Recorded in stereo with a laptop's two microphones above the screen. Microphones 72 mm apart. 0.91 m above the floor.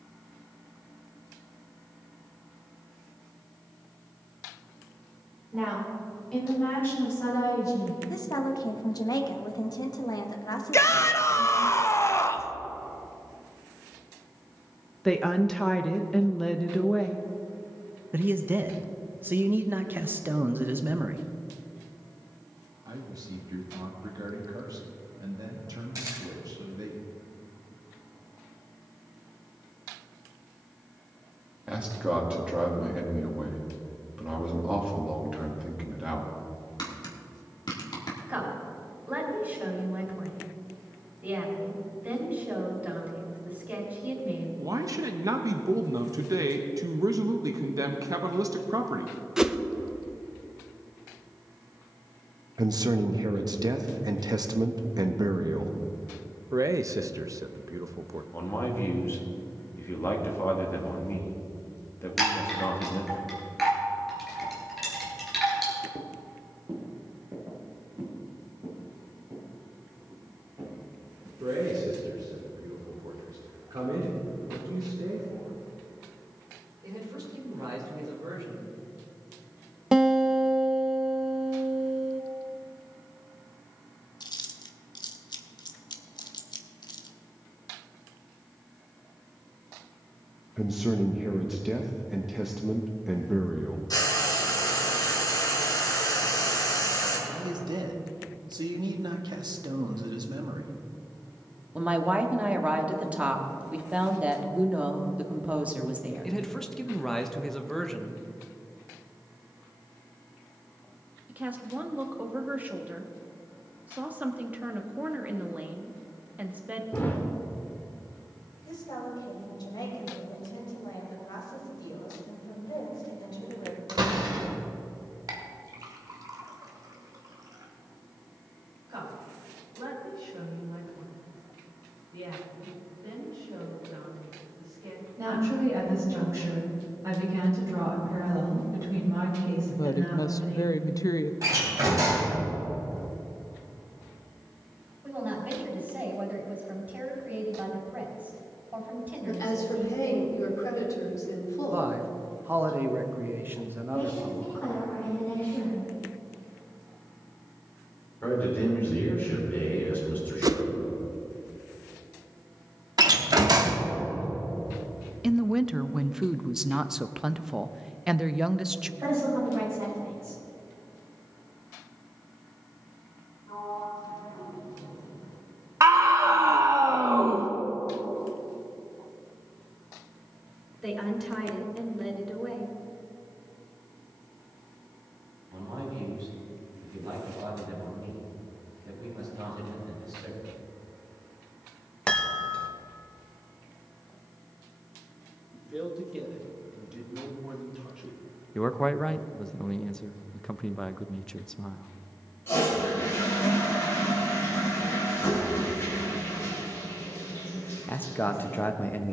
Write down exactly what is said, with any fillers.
Now, in the mansion of Sadaiji. This fellow came from Jamaica with intent to land at Rasi. Get off! They untied it and led it away. But he is dead, so you need not cast stones at his memory. I received your thought regarding Carson, and then turned the switch so they... I asked God to drive my enemy away, but I was an awful long time thinking it out. Come, let me show you my plan. The admiral then showed Dantes the sketch he had made. Why should it not be bold enough today to resolutely condemn capitalistic property? Concerning Herod's death and testament and burial. Hooray, sisters, said the beautiful port. On my views, if you like to father them on me, that we must not omit them. Hooray, sisters, said the beautiful portress. Come in. What do you stay for? It had first given rise to his aversion. Concerning Herod's death and testament and burial. He is dead, so you need not cast stones at his memory. When my wife and I arrived at the top, we found that Gounod, the composer, was there. It had first given rise to his aversion. He cast one look over her shoulder, saw something turn a corner in the lane, and sped. This fellow came from Jamaica with intent to land at Gracias a Dios, and from thence to enter the river. Come, let me show you my plan. The admiral then showed Dantes the sketch. Naturally, at this juncture, I began to draw a parallel between my case and but it must vary material. We will not venture to say whether it was from terror created by the threats, or from tenderness. As for paying your creditors in full. Five, holiday recreations and other public. Tried to dim his leadership, eh? Asked Mister Sharp. In the winter, when food was not so plentiful, and their youngest ch- Let us look on the bright side of things. They untied it and led it away. On my views, if you like to father them on me, that we must not admit them necessarily. He failed to get it and did no more than touch it. You are quite right, was the only answer, accompanied by a good-natured smile. Ask God to drive my enemy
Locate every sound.
5.5 s a woman speaking: 15° right (ahead or behind), 3 m; by 8.0 s 55° left (ahead or behind), 3.5 m
8.1 s a woman speaking: 65° left (ahead or behind), 1.0 m
10.7 s a shout: 45° left (ahead or behind), 0.6 m
15.1 s a woman speaking: 5° left (ahead or behind), 0.6 m
18.1 s a man speaking: 25° right (ahead or behind), 0.7 m
22.9 s a man speaking: 60° right (ahead or behind), 1.8 m
25.9 s a camera shutter: 55° right (ahead or behind), 3 m
31.7 s a man speaking: 15° right (ahead or behind), 2 m
36.8 s tapping: 80° left, 1.8 m
38.3 s a woman speaking: 25° right (ahead or behind), 4 m
44.6 s a man speaking: 50° right (ahead or behind), 0.7 m
49.4 s a whoosh: 5° right (ahead or behind), 0.7 m
52.6 s a man speaking: 65° right (ahead or behind), 0.9 m
56.5 s a man speaking: 45° right (ahead or behind), 0.6 m
58.3 s a man speaking: 40° left (ahead or behind), 1.4 m
62.2 s a chime: centre (ahead or behind), 3 m
66.0 s footsteps: 60° right (ahead or behind), 2 m; by 71.3 s 40° right (ahead or behind), 8 m
71.4 s a man speaking: 75° right (ahead or behind), 2.5 m
76.8 s a man speaking: 65° right (ahead or behind), 3 m
79.9 s a guitar: 10° right (ahead or behind), 0.8 m
84.2 s chewing: 85° left, 0.8 m
90.6 s a man speaking: 5° right (ahead or behind), 0.6 m
93.9 s frying: 65° left (ahead or behind), 2.5 m
97.3 s a man speaking: 80° right, 1.3 m
101.8 s a woman speaking: 20° right (ahead or behind), 1.4 m
106.2 s a man speaking: 5° left (ahead or behind), 0.7 m
111.3 s a woman speaking: 25° right (ahead or behind), 1.5 m
116.9 s a thud: 25° left (ahead or behind), 1.3 m
118.7 s a woman speaking: 75° left (ahead or behind), 4 m
123.9 s a door slam: 85° right, 2 m
125.3 s a clink: 55° right (ahead or behind), 1.4 m
128.9 s a woman speaking: 80° right, 4.5 m
135.2 s a woman speaking: 45° right (ahead or behind), 5 m
139.7 s a woman speaking: 55° left (ahead or behind), 0.5 m
141.4 s a door slam: 50° right (ahead or behind), 4 m
145.0 s a woman speaking: 25° right (ahead or behind), 4.5 m
149.3 s a woman speaking: 50° left (ahead or behind), 2.5 m
151.7 s a man speaking: 30° right (ahead or behind), 1.0 m
153.9 s a woman speaking: 25° left (ahead or behind), 5 m
158.2 s a man speaking: 25° left (ahead or behind), 3 m
160.4 s a whoosh: 55° right (ahead or behind), 0.6 m
163.0 s a door slam: 65° right (ahead or behind), 1.1 m
165.2 s a woman speaking: 5° right (ahead or behind), 0.6 m
169.0 s a woman speaking: 40° right (ahead or behind), 5 m
173.5 s a sliding door: 85° left, 5 m
175.8 s a scream: 45° right (ahead or behind), 0.6 m
180.8 s a woman speaking: 5° right (ahead or behind), 3 m
185.5 s a man speaking: 75° right (ahead or behind), 5 m
192.1 s a chime: 15° left (ahead or behind), 1.4 m
195.5 s a man speaking: 10° right (ahead or behind), 1.4 m
198.6 s a man speaking: 10° left (ahead or behind), 0.5 m
202.5 s a toilet flushing: 35° left (ahead or behind), 4 m
207.9 s a man speaking: 30° left (ahead or behind), 0.5 m